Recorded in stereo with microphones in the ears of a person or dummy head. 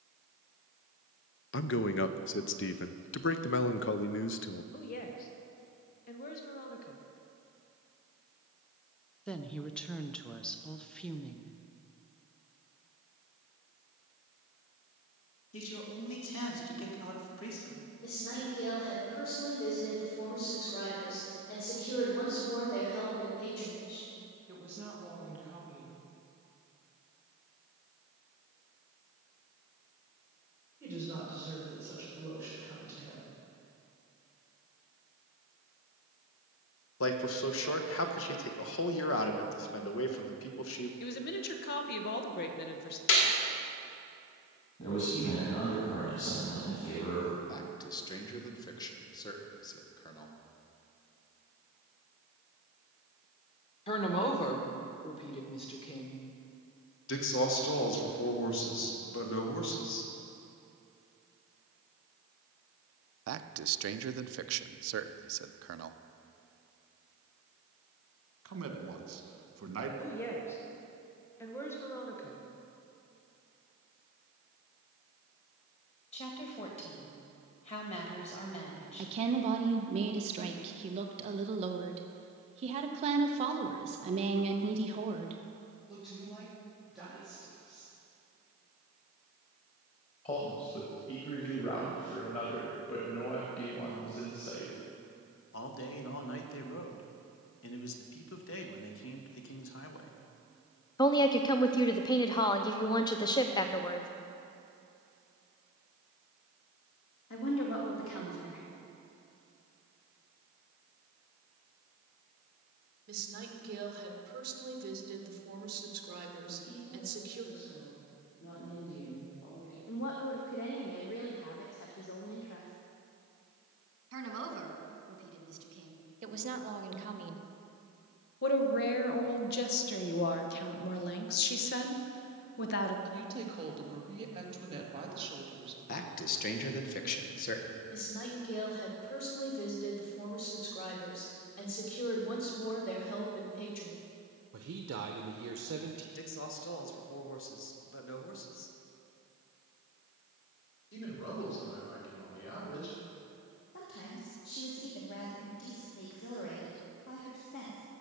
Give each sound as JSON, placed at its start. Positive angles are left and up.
{"t": 1.5, "sound": "a man speaking", "side_deg": 65, "distance_m": 0.6}
{"t": 4.7, "sound": "a woman speaking", "side_deg": 50, "distance_m": 1.0}
{"t": 9.3, "sound": "a woman speaking", "side_deg": 5, "distance_m": 0.5}
{"t": 15.5, "sound": "a man speaking", "side_deg": 85, "distance_m": 2.5}
{"t": 18.0, "sound": "a woman speaking", "side_deg": 85, "distance_m": 3.5}
{"t": 24.5, "sound": "a woman speaking", "side_deg": -10, "distance_m": 2.0}
{"t": 30.8, "sound": "a woman speaking", "side_deg": -15, "distance_m": 3.5}
{"t": 37.0, "sound": "a man speaking", "side_deg": 80, "distance_m": 1.2}
{"t": 41.0, "sound": "a woman speaking", "side_deg": 60, "distance_m": 1.2}
{"t": 43.1, "sound": "a clap", "side_deg": 75, "distance_m": 1.9}
{"t": 44.8, "sound": "a man speaking", "side_deg": 35, "distance_m": 2.0}
{"t": 47.5, "sound": "a man speaking", "side_deg": 25, "distance_m": 1.3}
{"t": 53.9, "sound": "a woman speaking", "side_deg": 30, "distance_m": 1.2}
{"t": 57.1, "sound": "a man speaking", "side_deg": 65, "distance_m": 1.5}
{"t": 63.3, "sound": "a man speaking", "side_deg": -90, "distance_m": 0.6}
{"t": 68.5, "sound": "a man speaking", "side_deg": -75, "distance_m": 1.5}
{"t": 70.0, "sound": "a woman speaking", "side_deg": 15, "distance_m": 1.3}
{"t": 76.1, "sound": "a woman speaking", "side_deg": 35, "distance_m": 1.8}
{"t": 79.0, "sound": "a woman speaking", "side_deg": -40, "distance_m": 0.8}
{"t": 85.9, "sound": "a woman speaking", "side_deg": 0, "distance_m": 2.5}
{"t": 90.2, "sound": "a man speaking", "side_deg": 30, "distance_m": 1.6}
{"t": 95.5, "sound": "a man speaking", "side_deg": 70, "distance_m": 1.2}
{"t": 101.0, "sound": "a woman speaking", "side_deg": 25, "distance_m": 0.6}
{"t": 107.3, "sound": "a woman speaking", "side_deg": 70, "distance_m": 2.5}
{"t": 113.1, "sound": "a woman speaking", "side_deg": -55, "distance_m": 2.0}
{"t": 116.4, "sound": "a woman speaking", "side_deg": 65, "distance_m": 3.0}
{"t": 119.9, "sound": "a woman speaking", "side_deg": 65, "distance_m": 1.0}
{"t": 124.1, "sound": "a woman speaking", "side_deg": -75, "distance_m": 1.7}
{"t": 126.2, "sound": "a woman speaking", "side_deg": -45, "distance_m": 1.1}
{"t": 128.4, "sound": "a woman speaking", "side_deg": 60, "distance_m": 1.1}
{"t": 133.1, "sound": "a woman speaking", "side_deg": -30, "distance_m": 2.0}
{"t": 135.9, "sound": "a man speaking", "side_deg": 55, "distance_m": 1.2}
{"t": 137.9, "sound": "a woman speaking", "side_deg": 45, "distance_m": 1.8}
{"t": 144.5, "sound": "a man speaking", "side_deg": -75, "distance_m": 0.9}
{"t": 146.2, "sound": "a man speaking", "side_deg": 65, "distance_m": 1.3}
{"t": 150.9, "sound": "a man speaking", "side_deg": 70, "distance_m": 3.5}
{"t": 153.7, "sound": "a woman speaking", "side_deg": 60, "distance_m": 1.6}